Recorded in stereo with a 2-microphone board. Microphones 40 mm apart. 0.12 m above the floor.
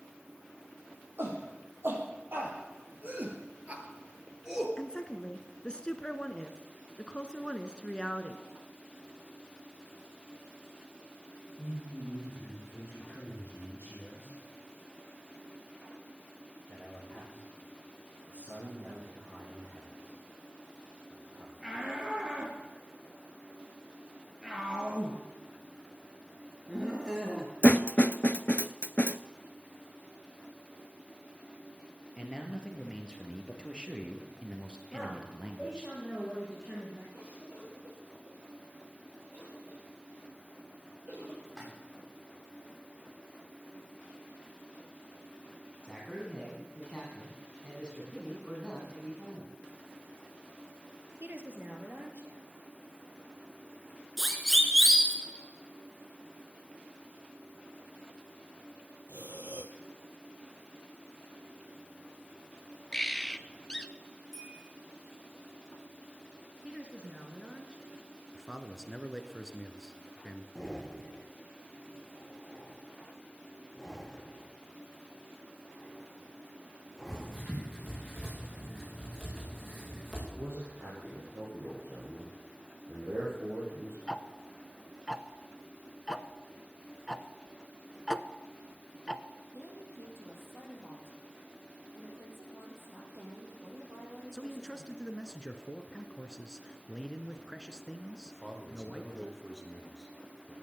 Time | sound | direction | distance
1.2 | a shout | 70° right (ahead or behind) | 5.5 m
4.8 | a woman speaking | 20° left (ahead or behind) | 1.1 m
11.6 | a man speaking | 55° right (ahead or behind) | 5.5 m
16.7 | a man speaking | 55° right (ahead or behind) | 7 m
21.6 | a shout | 20° right (ahead or behind) | 2.5 m
27.6 | a snare drum | 45° left (ahead or behind) | 0.5 m
32.2 | a man speaking | 20° right (ahead or behind) | 2.5 m
34.9 | a woman speaking | 5° left (ahead or behind) | 5 m
37.1 | a cough | 35° right (ahead or behind) | 8.5 m
41.4 | a splash | 5° left (ahead or behind) | 10 m
45.8 | a man speaking | 20° left (ahead or behind) | 6 m
51.2 | a woman speaking | 50° right (ahead or behind) | 2 m
54.2 | a siren | 5° right (ahead or behind) | 2 m
59.1 | breathing | 65° right (ahead or behind) | 1.1 m
62.9 | a bird | 20° left (ahead or behind) | 0.5 m
64.3 | a bell | 10° right (ahead or behind) | 7 m
66.6 | a woman speaking | 30° right (ahead or behind) | 1.8 m
68.3 | a man speaking | 10° right (ahead or behind) | 1.1 m
70.5 | breathing | 10° left (ahead or behind) | 1.0 m
77.1 | writing | 5° right (ahead or behind) | 9.5 m
80.3 | a man speaking | 70° right (ahead or behind) | 4.5 m
84.1 | ticking | 10° left (ahead or behind) | 0.6 m
89.5 | a woman speaking | 60° right (ahead or behind) | 4.5 m
94.3 | a man speaking | 15° left (ahead or behind) | 1.1 m
98.3 | a man speaking | 5° left (ahead or behind) | 2.5 m